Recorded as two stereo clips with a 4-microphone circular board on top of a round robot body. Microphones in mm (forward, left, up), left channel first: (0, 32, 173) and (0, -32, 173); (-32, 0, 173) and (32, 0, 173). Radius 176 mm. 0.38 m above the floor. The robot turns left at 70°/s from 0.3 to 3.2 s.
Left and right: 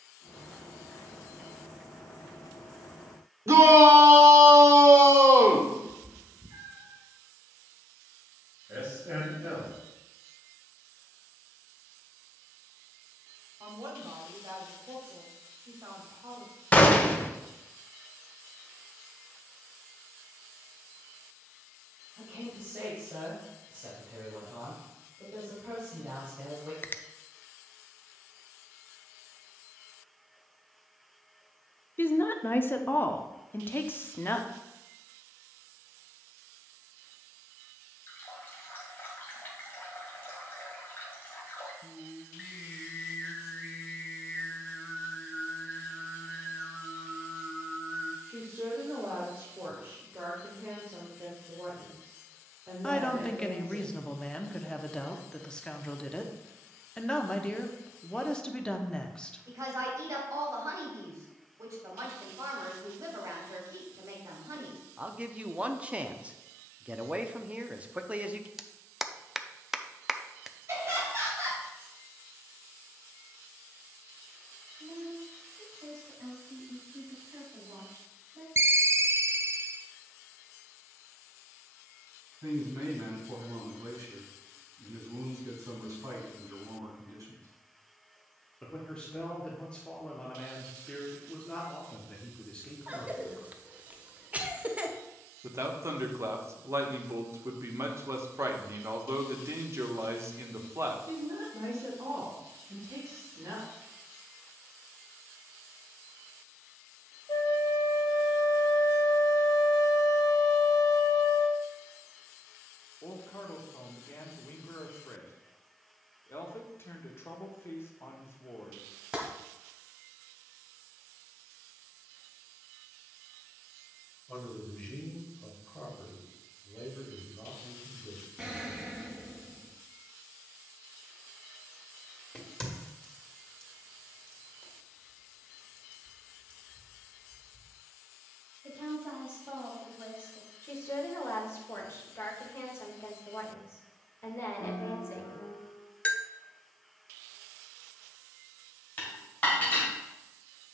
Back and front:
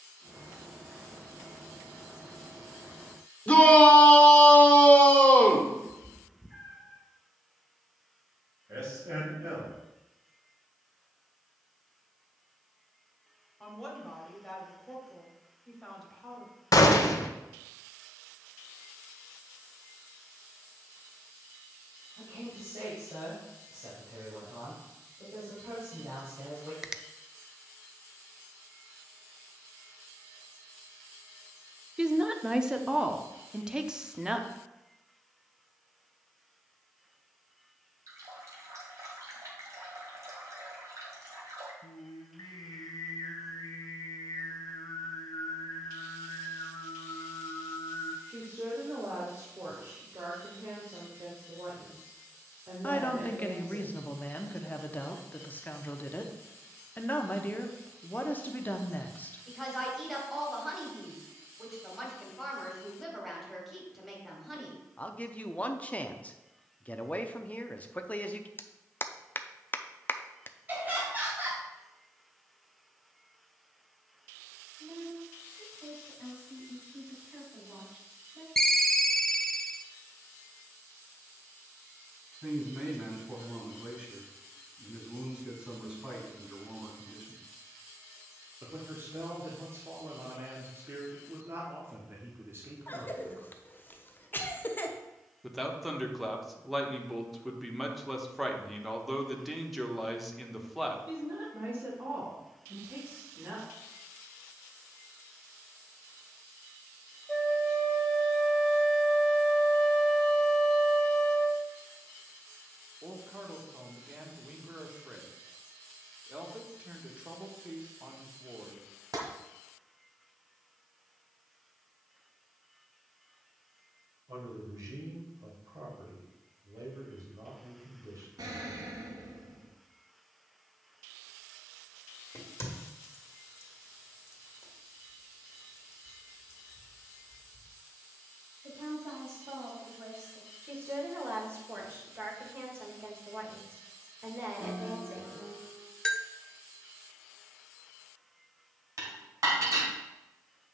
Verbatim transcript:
Goal! S N L. On one body, that of a corporal, he found powder. I came to state, sir, the secretary went on, that there's a person downstairs wait. She's not nice at all, and takes snuff. She stood in the latticed porch, dark and handsome against the whiteness. And I don't think any reasonable man could have a doubt that the scoundrel did it. And now, my dear, what is to be done next? Because I eat up all the honeybees, which the Munchkin farmers who live around here keep to make them honey. I'll give you one chance. Get away from here as quickly as you can. Now, this goes to Elsie and keep a careful watch. Let's... Things may manage for him on the glacier, and his wounds get some respite under warmer conditions. But with her spell that once fallen on a man's spirit, it was not often that he could escape her. Without thunderclaps, lightning bolts would be much less frightening, although the danger lies in the flat. She's not nice at all, and takes snuff. Old Cardletone began to whimper afraid. Elphick turned a troubled face on his ward. Under the regime of property, labor is not a condition. The town saw his fall and placed it. She stood in the latticed porch, dark and handsome against the whiteness, and then advancing.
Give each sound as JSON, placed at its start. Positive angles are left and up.
{"t": 3.5, "sound": "a shout", "azimuth_deg": -115, "distance_m": 1.6}
{"t": 5.8, "sound": "a cat meowing", "azimuth_deg": -80, "distance_m": 1.2}
{"t": 8.7, "sound": "a man speaking", "azimuth_deg": -35, "distance_m": 4.0}
{"t": 13.6, "sound": "a woman speaking", "azimuth_deg": -95, "distance_m": 2.5}
{"t": 16.7, "sound": "a gunshot", "azimuth_deg": 155, "distance_m": 0.7}
{"t": 22.2, "sound": "a man speaking", "azimuth_deg": -25, "distance_m": 3.0}
{"t": 26.8, "sound": "a finger snap", "azimuth_deg": 75, "distance_m": 0.7}
{"t": 32.0, "sound": "a woman speaking", "azimuth_deg": 70, "distance_m": 0.9}
{"t": 38.1, "sound": "a running tap", "azimuth_deg": 35, "distance_m": 2.0}
{"t": 41.8, "sound": "singing", "azimuth_deg": 180, "distance_m": 0.6}
{"t": 48.3, "sound": "a woman speaking", "azimuth_deg": -35, "distance_m": 1.7}
{"t": 52.8, "sound": "a woman speaking", "azimuth_deg": 155, "distance_m": 1.1}
{"t": 59.5, "sound": "a woman speaking", "azimuth_deg": -85, "distance_m": 2.5}
{"t": 65.0, "sound": "a man speaking", "azimuth_deg": -135, "distance_m": 0.8}
{"t": 68.6, "sound": "a clap", "azimuth_deg": -170, "distance_m": 0.7}
{"t": 70.7, "sound": "laughter", "azimuth_deg": -55, "distance_m": 2.5}
{"t": 74.8, "sound": "a woman speaking", "azimuth_deg": -70, "distance_m": 3.5}
{"t": 78.6, "sound": "a ringtone", "azimuth_deg": -95, "distance_m": 0.7}
{"t": 82.4, "sound": "a man speaking", "azimuth_deg": -70, "distance_m": 4.0}
{"t": 88.6, "sound": "a man speaking", "azimuth_deg": 25, "distance_m": 1.5}
{"t": 92.9, "sound": "a cough", "azimuth_deg": -145, "distance_m": 1.2}
{"t": 95.4, "sound": "a man speaking", "azimuth_deg": -90, "distance_m": 1.2}
{"t": 101.1, "sound": "a woman speaking", "azimuth_deg": -55, "distance_m": 3.5}
{"t": 107.3, "sound": "a flute", "azimuth_deg": 95, "distance_m": 0.6}
{"t": 113.0, "sound": "a man speaking", "azimuth_deg": 65, "distance_m": 1.4}
{"t": 119.1, "sound": "tapping", "azimuth_deg": -20, "distance_m": 1.4}
{"t": 124.3, "sound": "a man speaking", "azimuth_deg": 15, "distance_m": 2.5}
{"t": 128.4, "sound": "an explosion", "azimuth_deg": -15, "distance_m": 0.7}
{"t": 132.3, "sound": "a crack", "azimuth_deg": 160, "distance_m": 1.9}
{"t": 138.6, "sound": "a woman speaking", "azimuth_deg": -20, "distance_m": 3.0}
{"t": 140.6, "sound": "a woman speaking", "azimuth_deg": 50, "distance_m": 1.9}
{"t": 144.6, "sound": "a piano", "azimuth_deg": 70, "distance_m": 0.5}
{"t": 146.1, "sound": "a bell", "azimuth_deg": 120, "distance_m": 0.8}
{"t": 149.0, "sound": "dishes clattering", "azimuth_deg": 25, "distance_m": 1.8}